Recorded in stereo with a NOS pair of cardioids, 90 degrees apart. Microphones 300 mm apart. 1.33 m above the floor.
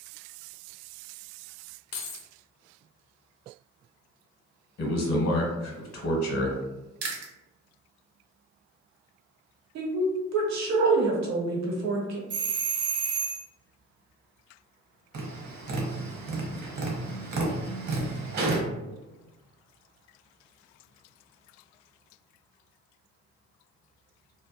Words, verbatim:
It was the mark of torture. You would surely have told me before it came.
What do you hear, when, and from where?
1.9 s keys jangling: 65° left, 0.6 m
4.8 s a man speaking: 60° left, 0.9 m
7.0 s chewing: 55° right, 0.9 m
9.8 s a woman speaking: 65° right, 0.9 m
12.3 s a doorbell: 55° right, 1.0 m
15.1 s tapping: 65° right, 1.0 m